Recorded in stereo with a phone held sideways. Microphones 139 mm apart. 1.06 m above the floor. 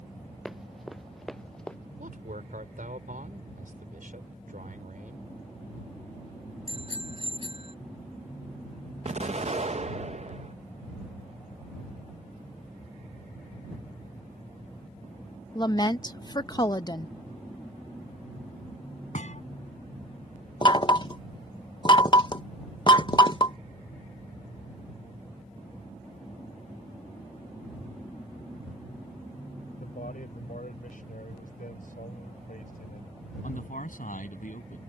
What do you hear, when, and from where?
0.5 s running footsteps: 5° right (ahead or behind); by 1.8 s 5° left (ahead or behind)
2.0 s a man speaking: 75° right (ahead or behind)
6.7 s a bicycle bell: 40° right (ahead or behind)
9.1 s an explosion: 50° right (ahead or behind)
15.6 s a woman speaking: 30° left (ahead or behind)
19.1 s a thud: 60° left (ahead or behind)
20.6 s knocking: 35° left (ahead or behind)
29.8 s a man speaking: 80° left
33.4 s a man speaking: 75° left (ahead or behind)